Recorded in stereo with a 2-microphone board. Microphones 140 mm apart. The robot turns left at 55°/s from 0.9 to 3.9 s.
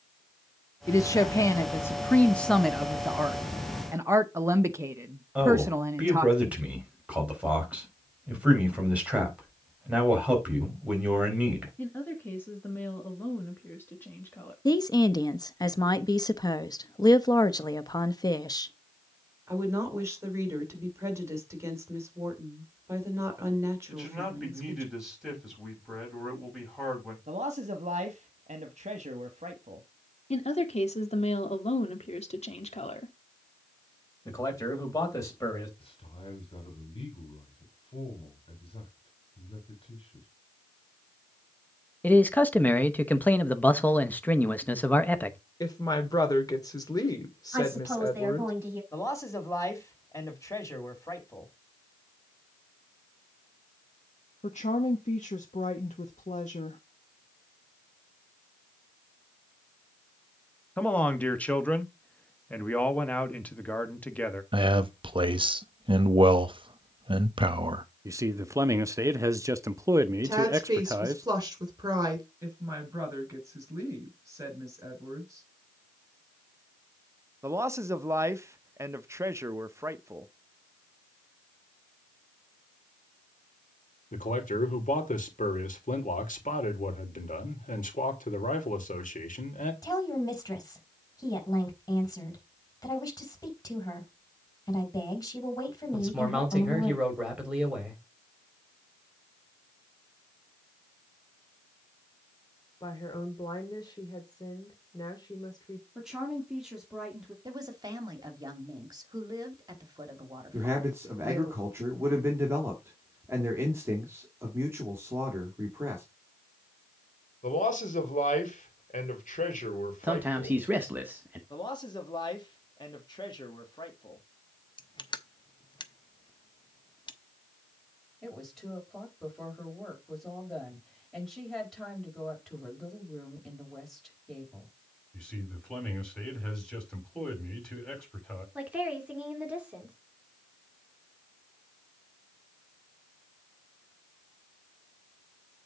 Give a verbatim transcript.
It is Chopin at the supreme summit of his art, an art alembicated, Oh, personal, and be a brother to intoxicating. me, called the fox, and free me from this trap, and I will help you when you are in need. In other cases, the male alone appears to change color. These Indians, as might be supposed, live largely upon fish. I would not wish the reader to be prejudiced against Miss Wharton by the not It unnatural should not be feelings which kneaded as stiff as wheat bread, or it will be hard when. The losses of life and of treasure were frightful. In other cases, the male alone appears to change color. The collector who bought this spurious The style is that of a legal writer, formal, exact, and repetitious. It is customary to complain of the bustle and strenuousness of our epoch. If my brother gets his leave, I said Miss suppose they are Edwards. going to hear. The losses of life and of treasure were frightful. Her charming features brightened with pleasure. Come along, dear children. And we all went out into the garden together. I have place and wealth and power. You see, the Fleming estate has just employed me to Tad's face was expertise. flushed with pride. If my brother gets his leave, said Miss Edwards. The losses of life and of treasure were frightful. The collector who bought this spurious flintlock spotted what had been done, and squawked to the Rifle Association and Tell your mistress, he at length answered, that I wish to speak to her, and I beg she will wait for me. Once more in mounting her, own he room. rode rapidly away. By her own blindness she had sinned, now she must re- Her charming features brightened with. There was a family of young minks who lived at the foot of the waterfall. Their habits of agriculture would have been developed, and their instincts of mutual slaughter repressed. The losses of life and of treasure were frightful. Sometimes he's restless. And the losses of life and of treasure were frightful. It was two o'clock before her work was all done, and she had time to go up to her little room in the west gable. You see, the Fleming estate has just employed me to expertise. Like fairies singing in the distance.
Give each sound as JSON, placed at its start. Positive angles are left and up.
{"t": 0.9, "sound": "a woman speaking", "side_deg": 25, "distance_m": 0.8}
{"t": 5.3, "sound": "a man speaking", "side_deg": -10, "distance_m": 4.0}
{"t": 11.8, "sound": "a woman speaking", "side_deg": 15, "distance_m": 1.8}
{"t": 14.7, "sound": "a woman speaking", "side_deg": 30, "distance_m": 0.7}
{"t": 19.5, "sound": "a woman speaking", "side_deg": -20, "distance_m": 3.0}
{"t": 23.9, "sound": "a man speaking", "side_deg": -5, "distance_m": 5.5}
{"t": 27.3, "sound": "a man speaking", "side_deg": -55, "distance_m": 1.1}
{"t": 30.3, "sound": "a woman speaking", "side_deg": 50, "distance_m": 1.7}
{"t": 34.2, "sound": "a man speaking", "side_deg": 25, "distance_m": 3.5}
{"t": 35.8, "sound": "a man speaking", "side_deg": 40, "distance_m": 3.0}
{"t": 42.0, "sound": "a man speaking", "side_deg": 10, "distance_m": 0.9}
{"t": 45.6, "sound": "a woman speaking", "side_deg": 25, "distance_m": 2.5}
{"t": 47.5, "sound": "a woman speaking", "side_deg": -15, "distance_m": 5.0}
{"t": 48.9, "sound": "a man speaking", "side_deg": 25, "distance_m": 1.7}
{"t": 54.4, "sound": "a woman speaking", "side_deg": 60, "distance_m": 0.9}
{"t": 60.8, "sound": "a man speaking", "side_deg": 10, "distance_m": 1.2}
{"t": 64.5, "sound": "a man speaking", "side_deg": -40, "distance_m": 0.9}
{"t": 68.0, "sound": "a man speaking", "side_deg": -20, "distance_m": 0.7}
{"t": 70.2, "sound": "a woman speaking", "side_deg": -25, "distance_m": 3.5}
{"t": 72.4, "sound": "a woman speaking", "side_deg": -25, "distance_m": 5.5}
{"t": 77.4, "sound": "a man speaking", "side_deg": -20, "distance_m": 0.7}
{"t": 84.1, "sound": "a man speaking", "side_deg": 75, "distance_m": 2.5}
{"t": 89.8, "sound": "a woman speaking", "side_deg": 25, "distance_m": 4.0}
{"t": 95.9, "sound": "a man speaking", "side_deg": -5, "distance_m": 4.5}
{"t": 102.8, "sound": "a woman speaking", "side_deg": 30, "distance_m": 2.5}
{"t": 106.0, "sound": "a woman speaking", "side_deg": -5, "distance_m": 2.0}
{"t": 107.5, "sound": "a woman speaking", "side_deg": -30, "distance_m": 2.0}
{"t": 110.5, "sound": "a man speaking", "side_deg": -20, "distance_m": 1.8}
{"t": 117.4, "sound": "a man speaking", "side_deg": 70, "distance_m": 3.0}
{"t": 120.0, "sound": "a man speaking", "side_deg": -15, "distance_m": 1.0}
{"t": 121.5, "sound": "a man speaking", "side_deg": 30, "distance_m": 2.0}
{"t": 124.8, "sound": "crushing", "side_deg": 35, "distance_m": 0.8}
{"t": 128.2, "sound": "a woman speaking", "side_deg": 5, "distance_m": 5.5}
{"t": 135.1, "sound": "a man speaking", "side_deg": 5, "distance_m": 5.0}
{"t": 138.6, "sound": "a woman speaking", "side_deg": -10, "distance_m": 3.0}